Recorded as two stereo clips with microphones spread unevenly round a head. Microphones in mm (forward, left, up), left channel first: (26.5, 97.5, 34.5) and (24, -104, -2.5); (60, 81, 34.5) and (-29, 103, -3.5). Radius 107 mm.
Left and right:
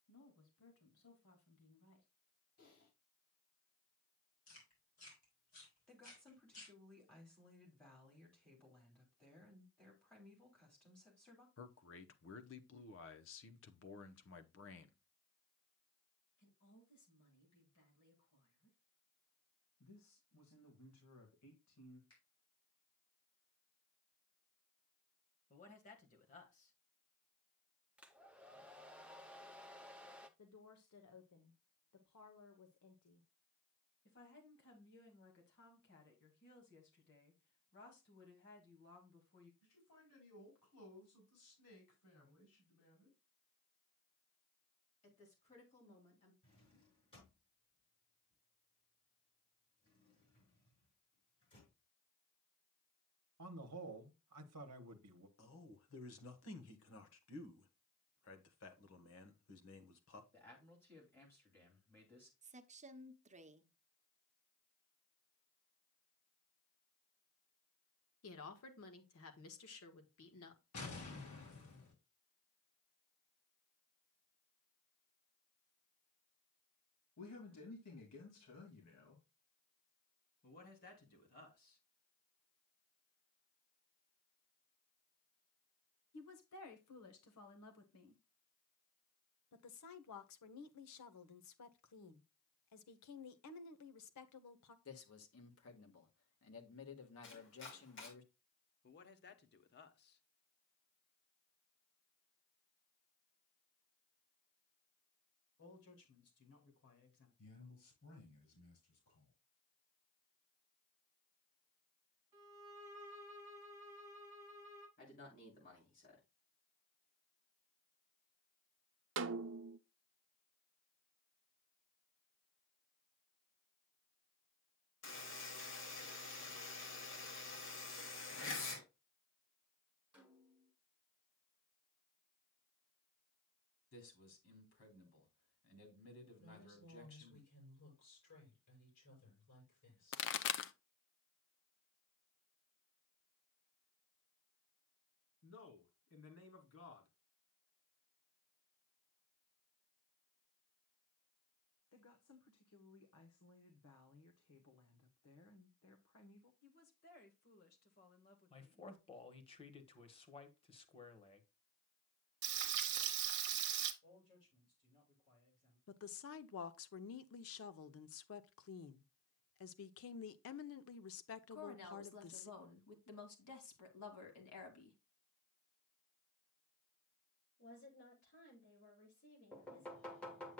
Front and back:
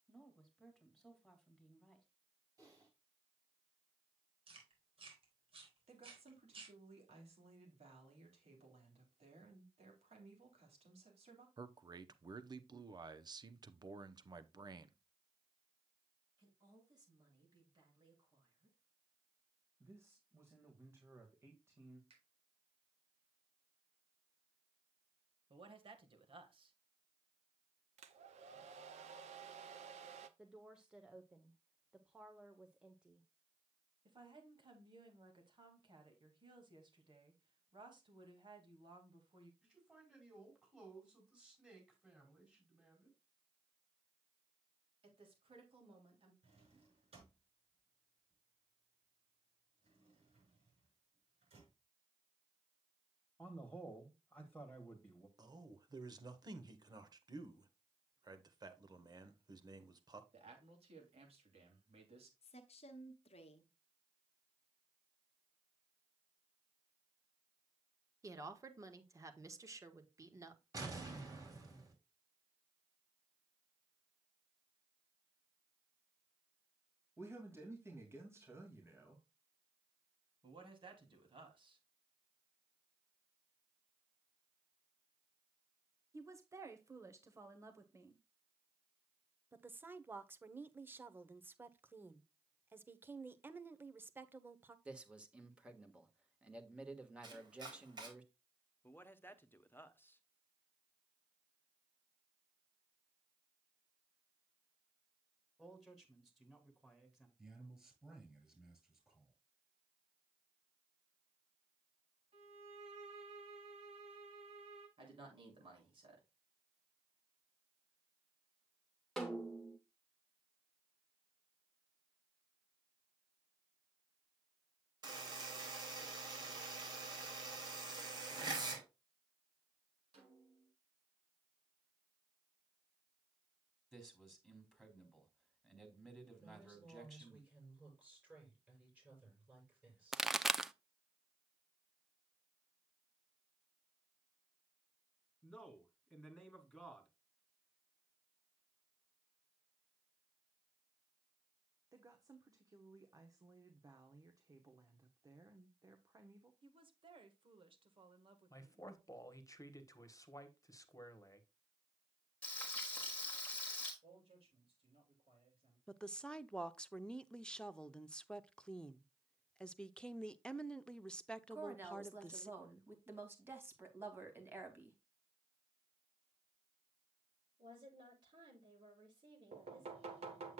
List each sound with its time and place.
0.1 s a woman speaking: 70° left, 2.5 m
2.6 s typing on a keyboard: 110° left, 5.5 m
4.5 s chewing: 140° left, 4 m
5.9 s a woman speaking: 175° left, 3 m
11.6 s a man speaking: 115° left, 0.8 m
16.4 s a woman speaking: 120° left, 7 m
19.8 s a man speaking: 105° left, 2 m
22.1 s a finger snap: 160° left, 4.5 m
25.5 s a man speaking: 145° left, 1.7 m
28.0 s a hair dryer: straight behind, 0.5 m
30.4 s a woman speaking: 85° left, 1.0 m
34.0 s a woman speaking: 130° left, 2.5 m
39.6 s a man speaking: 85° left, 4.5 m
45.0 s a woman speaking: 150° left, 3.5 m
46.4 s a drawer: 155° left, 6.5 m
53.4 s a man speaking: 85° right, 0.9 m
55.4 s a man speaking: 120° left, 1.5 m
60.3 s a man speaking: 170° left, 3 m
62.4 s a woman speaking: 35° right, 0.9 m
68.2 s a woman speaking: 105° left, 1.5 m
70.7 s an explosion: 115° left, 3 m
77.2 s a man speaking: 105° left, 2.5 m
80.4 s a man speaking: 140° left, 3 m
86.1 s a woman speaking: 110° left, 1.2 m
89.5 s a woman speaking: 100° left, 1.0 m
94.8 s a man speaking: 80° left, 1.6 m
97.2 s chopping: 125° left, 3 m
98.8 s a man speaking: 50° left, 1.1 m
105.6 s a man speaking: 80° left, 3 m
107.4 s a man speaking: 80° left, 6.5 m
112.3 s a violin: 165° right, 2.5 m
115.0 s a man speaking: 140° left, 7 m
119.2 s a snare drum: 110° right, 0.5 m
125.0 s a buzzer: 120° left, 4 m
130.1 s a snare drum: 175° right, 5 m
133.9 s a man speaking: 75° left, 3.5 m
136.4 s a woman speaking: 90° left, 6.5 m
140.1 s a pop: 70° left, 0.6 m
145.4 s a man speaking: 70° left, 3 m
151.9 s a woman speaking: 110° left, 1.2 m
156.6 s a woman speaking: 140° left, 1.6 m
158.5 s a man speaking: 30° left, 1.2 m
162.4 s frying: 65° right, 1.2 m
164.0 s a man speaking: 155° left, 6.5 m
165.9 s a woman speaking: 70° left, 0.7 m
171.5 s a woman speaking: 100° left, 2.5 m
177.6 s a woman speaking: 135° left, 7 m
179.5 s knocking: 175° left, 1.3 m